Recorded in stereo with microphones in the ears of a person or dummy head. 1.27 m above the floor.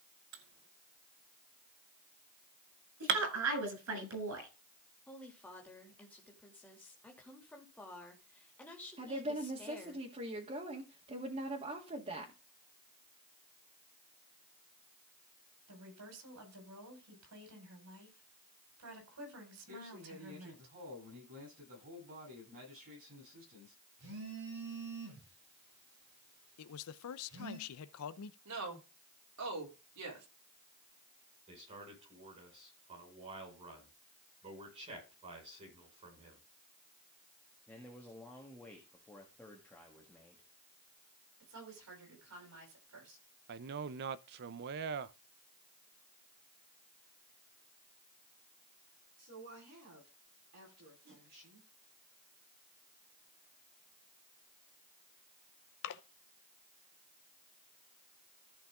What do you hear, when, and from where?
0.3 s dishes clattering: 55° right (ahead or behind), 0.9 m
3.0 s a woman speaking: 80° right, 8.5 m
5.1 s a woman speaking: 5° left (ahead or behind), 3 m
9.0 s a woman speaking: 30° right (ahead or behind), 1.9 m
15.7 s a woman speaking: 85° right, 5.5 m
19.7 s a man speaking: 50° right (ahead or behind), 9.5 m
24.0 s a phone buzzing: 65° right (ahead or behind), 8 m
26.6 s a man speaking: 80° left, 0.8 m
28.4 s a woman speaking: 85° right, 3.5 m
31.5 s a man speaking: 35° right (ahead or behind), 5.5 m
37.7 s a man speaking: 5° left (ahead or behind), 1.8 m
41.4 s a woman speaking: 70° right (ahead or behind), 9 m
43.5 s a man speaking: 55° right (ahead or behind), 0.8 m
49.2 s a woman speaking: 55° right (ahead or behind), 9.5 m
51.0 s a whoosh: 55° right (ahead or behind), 7 m
55.8 s a splash: 65° left (ahead or behind), 0.9 m